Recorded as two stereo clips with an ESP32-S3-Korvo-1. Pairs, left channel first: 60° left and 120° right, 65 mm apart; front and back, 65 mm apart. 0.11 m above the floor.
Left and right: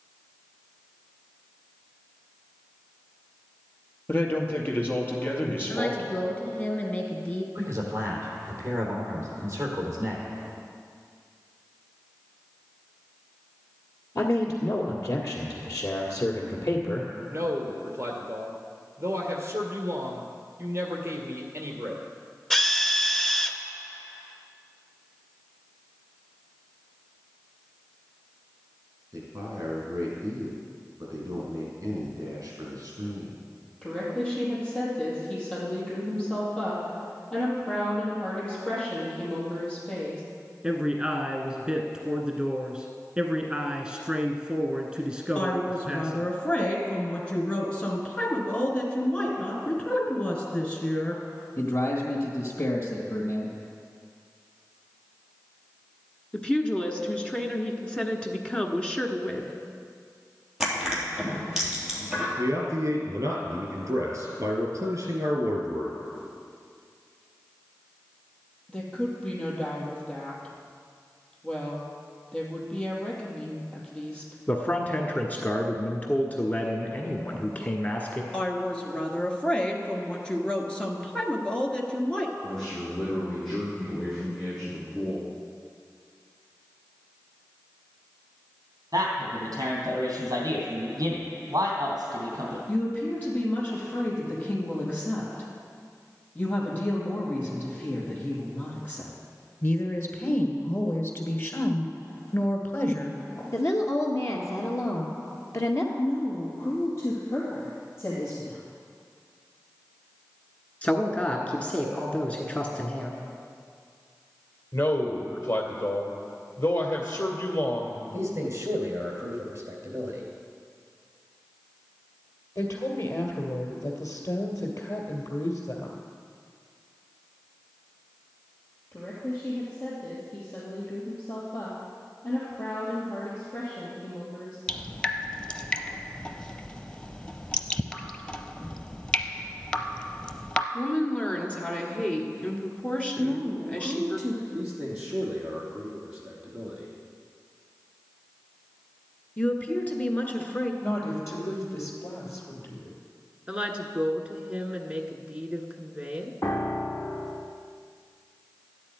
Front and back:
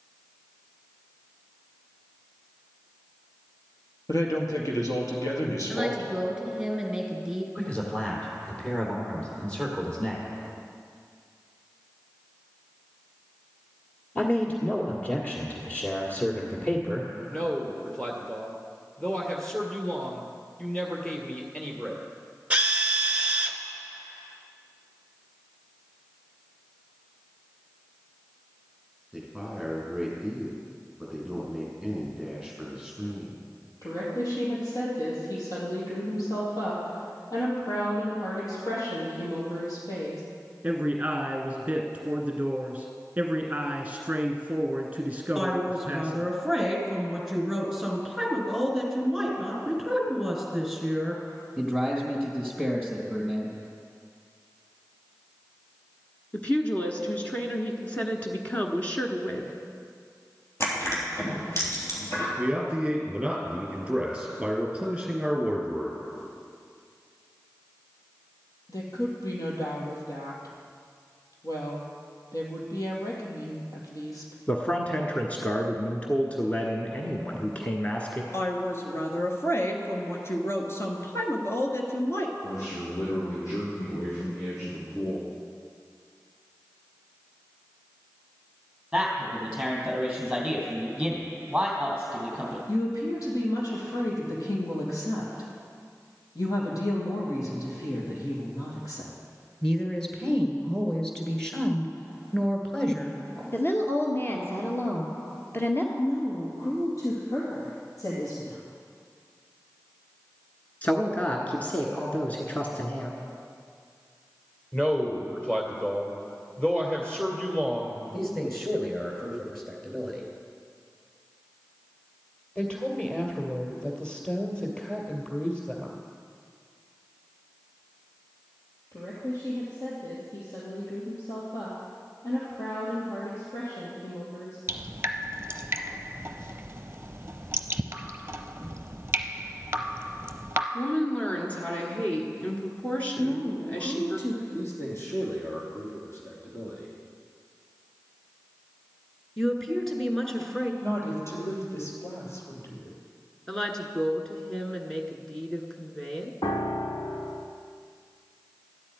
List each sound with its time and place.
4.1 s a man speaking: 5° left, 2 m
5.7 s a woman speaking: 105° left, 1.6 m
7.5 s a man speaking: 75° right, 3.5 m
14.2 s a man speaking: 55° left, 2 m
17.3 s a man speaking: 80° right, 2 m
22.5 s a drill: 130° left, 0.7 m
29.1 s a man speaking: 95° right, 5 m
33.8 s a woman speaking: 20° right, 4.5 m
40.6 s a man speaking: 175° right, 1.2 m
45.4 s a woman speaking: 100° left, 1.6 m
51.6 s a man speaking: 85° left, 1.8 m
56.3 s a woman speaking: 15° left, 1.1 m
60.6 s crushing: 40° right, 3.5 m
62.4 s a man speaking: 105° right, 2.5 m
68.7 s a woman speaking: 15° right, 3 m
74.5 s a man speaking: 35° left, 1.1 m
78.3 s a woman speaking: 10° right, 1.5 m
82.4 s a man speaking: 25° right, 5.5 m
88.9 s a man speaking: 95° right, 3.5 m
92.7 s a woman speaking: 5° right, 4 m
99.6 s a woman speaking: 75° left, 1.5 m
103.5 s a woman speaking: 45° left, 1.9 m
106.0 s a woman speaking: 15° left, 3 m
110.8 s a man speaking: 20° left, 1.2 m
114.7 s a man speaking: 65° left, 2 m
118.1 s a man speaking: 85° right, 3 m
122.5 s a woman speaking: 70° left, 2 m
128.9 s a woman speaking: 10° left, 3 m
134.7 s dripping: 130° left, 0.6 m
140.7 s a woman speaking: 25° left, 1.6 m
143.2 s a woman speaking: 30° right, 2.5 m
144.5 s a man speaking: 50° right, 3.5 m
149.4 s a woman speaking: 80° left, 1.2 m
150.8 s a woman speaking: 30° left, 3 m
153.5 s a woman speaking: 70° right, 1.1 m
156.4 s a piano: 10° left, 1.2 m